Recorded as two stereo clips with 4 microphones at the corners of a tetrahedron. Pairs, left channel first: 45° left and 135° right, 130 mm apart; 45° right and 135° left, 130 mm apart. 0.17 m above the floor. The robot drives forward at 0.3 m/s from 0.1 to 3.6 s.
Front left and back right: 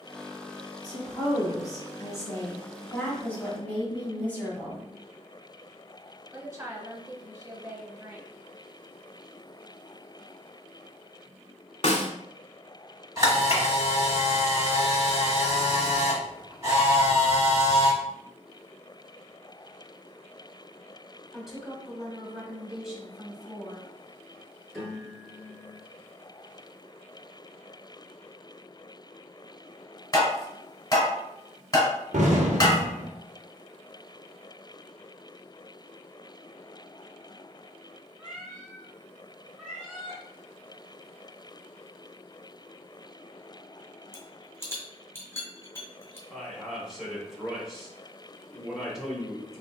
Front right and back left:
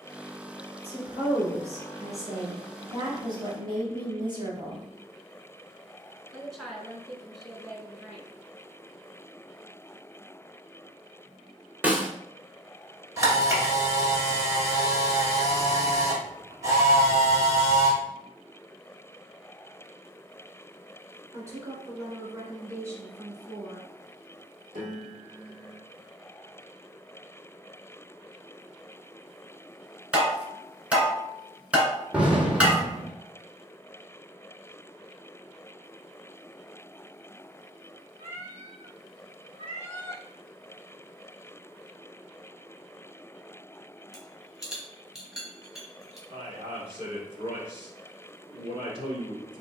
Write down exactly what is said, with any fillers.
Suppose, I say, that was what made me miserable. Like a child, I'm thinking she'll beg and drink. I took up the letter of recommendation from the floor. I have said it thrice. When I tell you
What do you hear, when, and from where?
0.8 s a woman speaking: 75° left, 1.7 m; by 4.9 s 120° left, 1.7 m
6.3 s a woman speaking: 130° right, 1.0 m
11.8 s a snare drum: 60° left, 0.8 m
13.2 s a camera shutter: straight behind, 1.4 m
21.3 s a woman speaking: 145° left, 1.3 m
24.7 s a piano: 135° left, 1.4 m
30.1 s tapping: 65° left, 1.6 m
32.1 s an explosion: 145° right, 0.9 m
38.2 s a cat meowing: 140° left, 1.5 m
44.1 s a rattle: 60° left, 1.7 m
46.3 s a man speaking: 140° left, 1.6 m